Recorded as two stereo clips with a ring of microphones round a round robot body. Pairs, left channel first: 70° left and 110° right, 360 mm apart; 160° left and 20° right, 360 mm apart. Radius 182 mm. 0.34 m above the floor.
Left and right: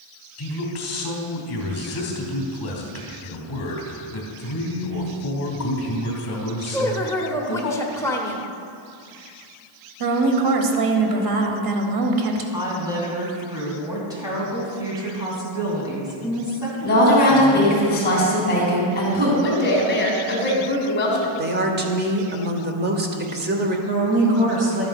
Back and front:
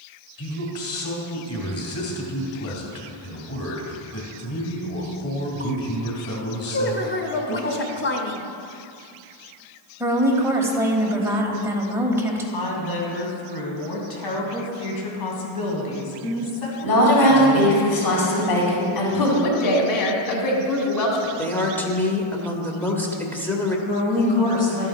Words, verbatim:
He looked so irresistibly pleasant, in a word, that three or four good-humored fellows said, "Who ever heard of a woodshed climbing?" Her only course lay in the bravado that alone kept I led her through more terrible future possibilities in the second. Not around a beef with slices of bacon and put one day a man, a great brute loves me. They are to me among the most exhilarating. Her only course lay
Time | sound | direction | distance
0.4 | a man speaking | 110° left | 3 m
6.7 | a woman speaking | 140° left | 1.2 m
10.0 | a woman speaking | 105° right | 1.4 m
12.5 | a woman speaking | 170° left | 3 m
16.8 | a woman speaking | 130° left | 3.5 m
19.4 | a woman speaking | 125° left | 2.5 m
21.4 | a woman speaking | 125° right | 1.1 m
23.9 | a woman speaking | 135° right | 4 m